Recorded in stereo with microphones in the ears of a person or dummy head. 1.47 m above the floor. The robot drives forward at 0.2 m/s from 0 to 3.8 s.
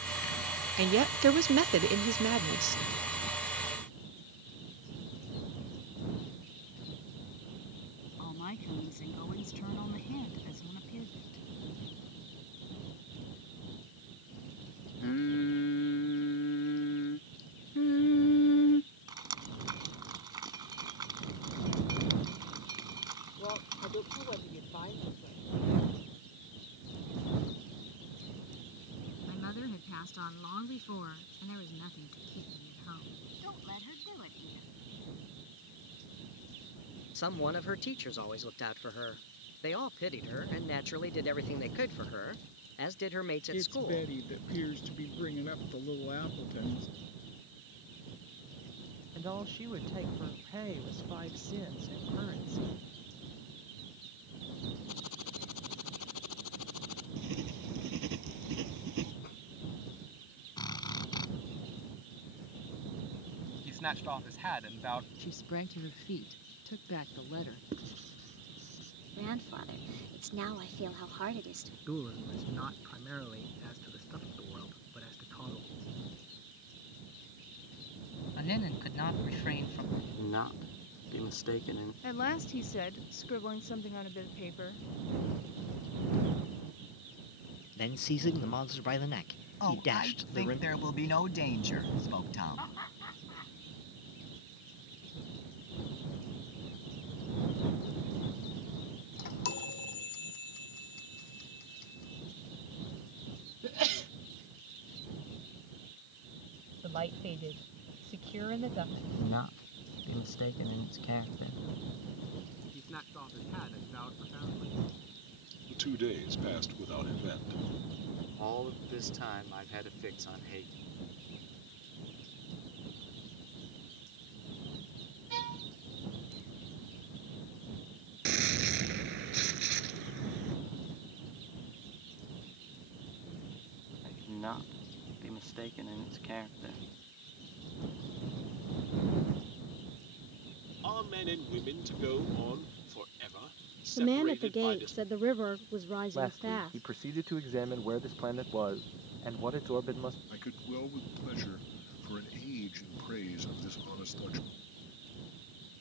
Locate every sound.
0.8 s a woman speaking: 55° right (ahead or behind); by 2.8 s 70° right (ahead or behind)
8.2 s a woman speaking: 40° left (ahead or behind)
15.0 s singing: 55° left (ahead or behind)
19.1 s dripping: 20° right (ahead or behind)
23.4 s a woman speaking: 35° left (ahead or behind)
29.3 s a woman speaking: 60° left (ahead or behind)
33.4 s a woman speaking: 70° left (ahead or behind)
37.1 s a man speaking: 60° left (ahead or behind)
43.5 s a woman speaking: 40° left (ahead or behind)
49.1 s a woman speaking: 20° right (ahead or behind)
54.9 s typing on a keyboard: 65° left (ahead or behind)
57.2 s writing: 60° right (ahead or behind)
59.2 s a whoosh: 50° left (ahead or behind)
60.6 s a drill: 20° left (ahead or behind)
63.6 s a man speaking: 10° right (ahead or behind)
65.2 s a woman speaking: 70° left (ahead or behind)
67.7 s writing: 35° right (ahead or behind)
69.2 s a woman speaking: 75° right (ahead or behind)
71.9 s a man speaking: centre (ahead or behind)
78.4 s a man speaking: 50° left (ahead or behind)
79.9 s a man speaking: 70° left (ahead or behind)
82.0 s a woman speaking: 45° left (ahead or behind)
87.8 s a man speaking: 40° left (ahead or behind)
89.6 s a man speaking: 55° left (ahead or behind)
92.6 s laughter: 20° left (ahead or behind)
99.2 s a chime: 50° left (ahead or behind)
103.6 s a sneeze: 70° right (ahead or behind)
106.8 s a woman speaking: 30° right (ahead or behind)
109.0 s a man speaking: 75° left (ahead or behind)
112.7 s a man speaking: 5° left (ahead or behind)
115.7 s a man speaking: 65° right (ahead or behind)
118.4 s a man speaking: 60° right (ahead or behind)
125.3 s a violin: 70° right (ahead or behind)
128.2 s a gunshot: 55° right (ahead or behind)
134.0 s a man speaking: centre (ahead or behind)
140.8 s a man speaking: 70° right (ahead or behind)
144.0 s a woman speaking: 15° right (ahead or behind)
146.1 s a man speaking: 20° right (ahead or behind)
150.3 s a man speaking: 60° left (ahead or behind)